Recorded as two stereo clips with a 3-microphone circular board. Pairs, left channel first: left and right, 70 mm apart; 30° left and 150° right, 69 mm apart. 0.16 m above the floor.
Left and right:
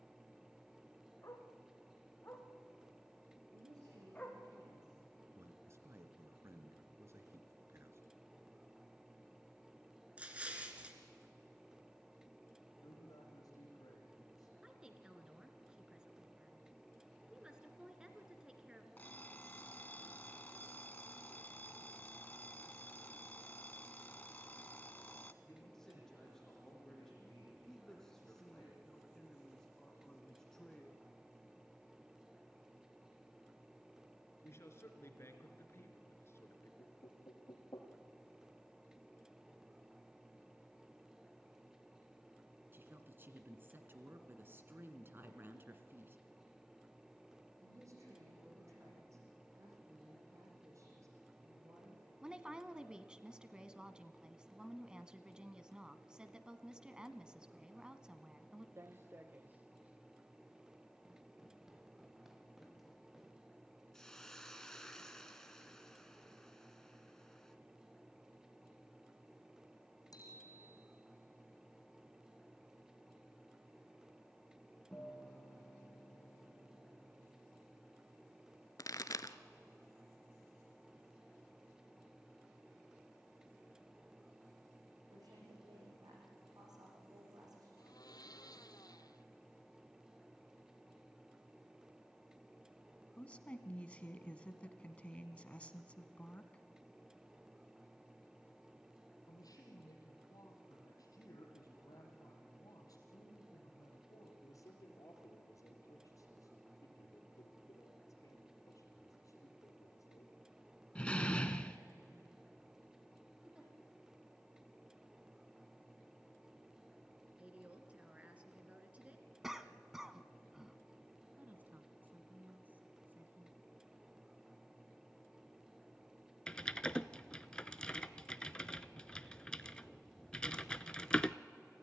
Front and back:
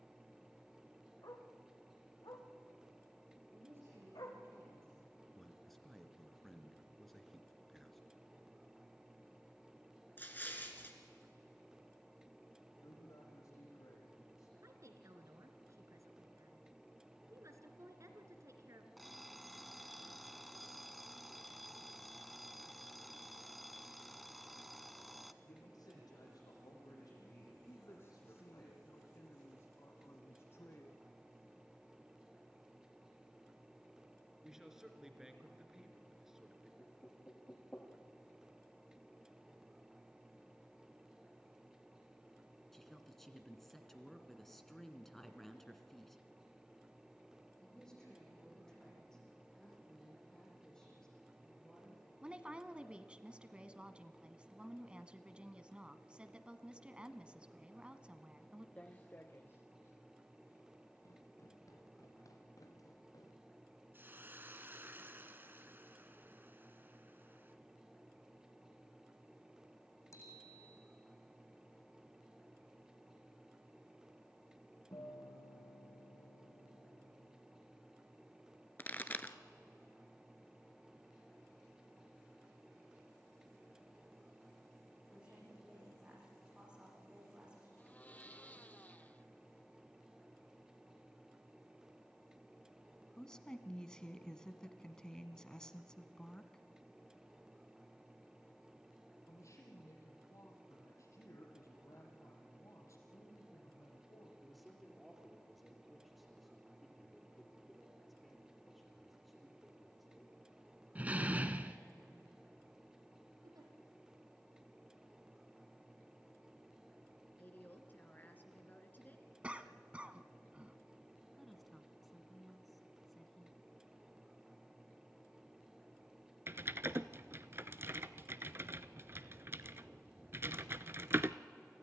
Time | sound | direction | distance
1.2 | a dog barking | 45° left | 3.5 m
3.5 | a woman speaking | 100° right | 5 m
5.3 | a man speaking | 60° right | 2 m
10.2 | an explosion | 25° right | 2.5 m
12.8 | a man speaking | 60° left | 6.5 m
14.6 | a woman speaking | 165° right | 2.5 m
19.0 | an alarm clock | 120° left | 0.8 m
25.4 | a man speaking | 10° left | 7.5 m
27.7 | a man speaking | 15° left | 1.5 m
34.4 | a man speaking | 130° left | 2.5 m
36.8 | knocking | 95° left | 2.5 m
42.7 | a woman speaking | 55° right | 1.9 m
47.6 | a woman speaking | 50° right | 8.5 m
52.2 | a woman speaking | 130° right | 1.0 m
58.8 | footsteps | 40° right | 0.9 m
63.9 | a hiss | 170° left | 1.3 m
70.1 | a bicycle bell | 70° left | 6.5 m
74.9 | a guitar | 20° left | 3 m
78.8 | a pop | 90° left | 0.9 m
85.1 | a woman speaking | 75° right | 10 m
87.8 | a blender | 95° left | 0.9 m
93.2 | a woman speaking | 85° left | 1.2 m
99.3 | a man speaking | 70° left | 4.5 m
104.4 | a man speaking | 120° left | 3.5 m
111.0 | a door slam | 155° left | 1.0 m
113.4 | a giggle | 160° right | 6 m
117.4 | a woman speaking | 25° right | 2.5 m
119.4 | a cough | 155° right | 1.1 m
121.4 | a woman speaking | 60° right | 1.2 m
126.5 | typing on a keyboard | 165° left | 0.6 m